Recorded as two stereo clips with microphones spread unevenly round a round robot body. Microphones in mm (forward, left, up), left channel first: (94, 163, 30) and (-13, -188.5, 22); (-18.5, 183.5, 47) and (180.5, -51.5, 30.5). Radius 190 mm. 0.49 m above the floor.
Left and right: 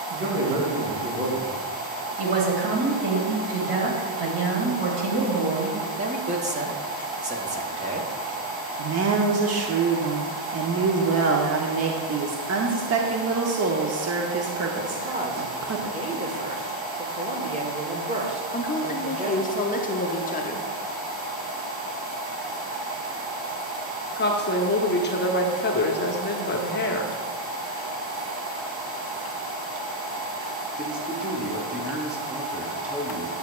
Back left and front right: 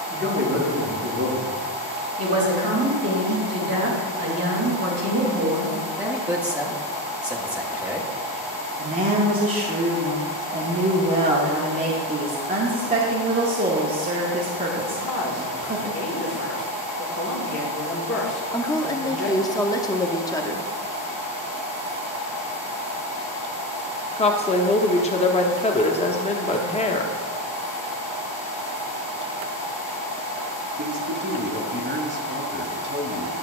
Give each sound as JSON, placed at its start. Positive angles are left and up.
{"t": 0.1, "sound": "a man speaking", "azimuth_deg": -105, "distance_m": 4.0}
{"t": 2.2, "sound": "a woman speaking", "azimuth_deg": -95, "distance_m": 2.5}
{"t": 6.0, "sound": "a man speaking", "azimuth_deg": -115, "distance_m": 0.9}
{"t": 8.8, "sound": "a woman speaking", "azimuth_deg": -95, "distance_m": 0.8}
{"t": 14.9, "sound": "a woman speaking", "azimuth_deg": -175, "distance_m": 1.2}
{"t": 18.5, "sound": "a woman speaking", "azimuth_deg": 65, "distance_m": 0.7}
{"t": 24.2, "sound": "a woman speaking", "azimuth_deg": 80, "distance_m": 0.9}
{"t": 30.8, "sound": "a man speaking", "azimuth_deg": -20, "distance_m": 1.5}